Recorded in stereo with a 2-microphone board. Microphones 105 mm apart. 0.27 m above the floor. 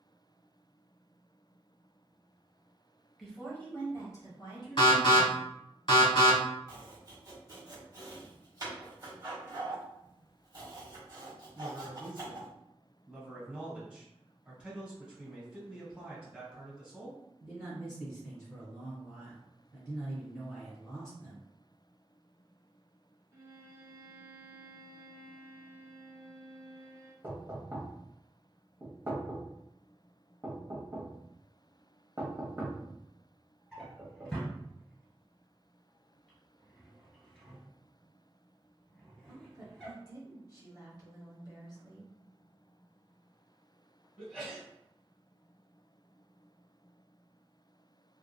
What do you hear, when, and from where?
3.2 s a woman speaking: 5° left (ahead or behind), 1.0 m; by 5.4 s 50° left (ahead or behind), 1.5 m
4.8 s an alarm: 50° left (ahead or behind), 1.4 m
6.7 s chopping: 35° right (ahead or behind), 1.6 m
11.6 s a man speaking: 10° right (ahead or behind), 1.7 m
17.4 s a man speaking: centre (ahead or behind), 1.5 m
23.3 s a violin: 30° right (ahead or behind), 0.7 m
27.2 s knocking: 20° right (ahead or behind), 1.0 m
33.7 s a drawer: 10° left (ahead or behind), 1.5 m
39.3 s a woman speaking: 40° left (ahead or behind), 1.3 m
44.2 s a sneeze: 10° left (ahead or behind), 1.6 m